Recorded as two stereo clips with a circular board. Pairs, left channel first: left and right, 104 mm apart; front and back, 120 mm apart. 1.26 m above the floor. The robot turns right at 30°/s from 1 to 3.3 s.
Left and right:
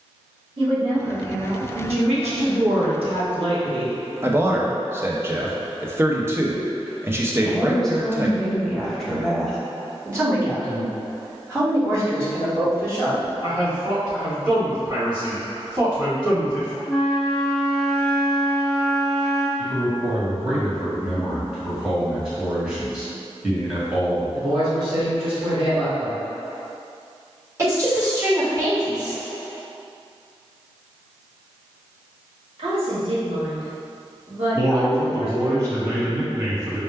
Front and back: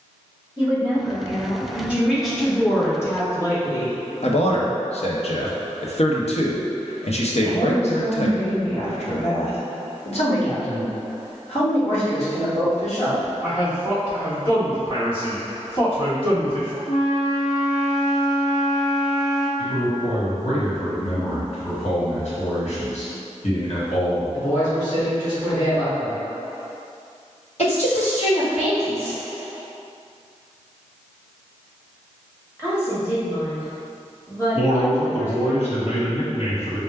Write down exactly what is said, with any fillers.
He would never bear up against She reached her door and tapped lightly. "I bought her," said Jeff, "at thirty-two, and she stayed right there tight." Baby after a bath. Tell me, Captain, how many oysters can a boat fish up? I have thought to have done with piracy. Thought to have done with it. It would require a great effort of memory to recall the explorations, even at all. The boys were sick just the way they left them. It's just a string of babies. Alice did mind. But Moreover, the boys had made a nickname for the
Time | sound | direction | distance
0.6 | a woman speaking | 130° right | 1.5 m
1.9 | a woman speaking | 100° right | 1.2 m
4.2 | a man speaking | 25° right | 0.6 m
7.4 | a woman speaking | 5° left | 1.0 m
10.1 | a man speaking | 25° right | 1.4 m
13.4 | a man speaking | 45° right | 1.9 m
16.9 | a flute | straight ahead | 0.8 m
19.6 | a man speaking | 10° right | 1.4 m
24.3 | a man speaking | 50° right | 1.8 m
27.6 | a woman speaking | 25° right | 1.4 m
32.6 | a woman speaking | 70° right | 1.7 m
34.5 | a man speaking | 30° right | 1.1 m